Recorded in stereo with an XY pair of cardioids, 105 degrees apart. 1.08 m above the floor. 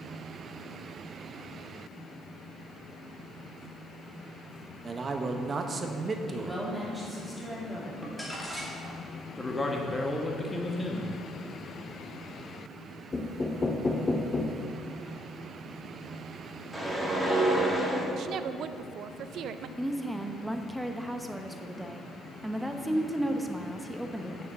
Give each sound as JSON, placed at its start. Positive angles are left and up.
{"t": 4.8, "sound": "a man speaking", "azimuth_deg": -35, "distance_m": 1.0}
{"t": 6.3, "sound": "a woman speaking", "azimuth_deg": 0, "distance_m": 3.0}
{"t": 8.0, "sound": "crumpling", "azimuth_deg": 0, "distance_m": 2.5}
{"t": 9.4, "sound": "a man speaking", "azimuth_deg": 20, "distance_m": 1.7}
{"t": 13.1, "sound": "knocking", "azimuth_deg": 25, "distance_m": 0.8}
{"t": 16.7, "sound": "a whoosh", "azimuth_deg": -5, "distance_m": 2.0}
{"t": 18.2, "sound": "a woman speaking", "azimuth_deg": -65, "distance_m": 0.5}
{"t": 19.8, "sound": "a woman speaking", "azimuth_deg": -5, "distance_m": 1.0}